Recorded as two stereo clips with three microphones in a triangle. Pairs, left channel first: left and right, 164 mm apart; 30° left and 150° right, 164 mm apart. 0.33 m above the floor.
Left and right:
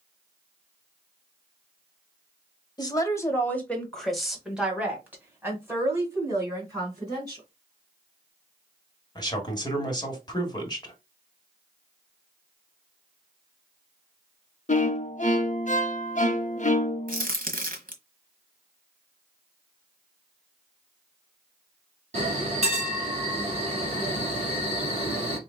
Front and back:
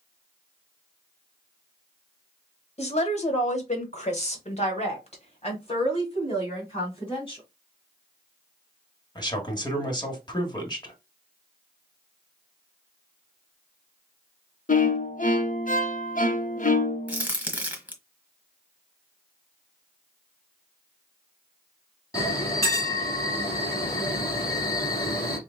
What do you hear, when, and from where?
2.8 s a woman speaking: 40° left, 1.1 m; by 7.4 s 25° right, 2.5 m
9.2 s a man speaking: 60° left, 1.4 m
14.7 s a violin: 55° left, 0.6 m
17.1 s a crack: 70° right, 1.3 m
22.1 s a bell: 40° right, 3 m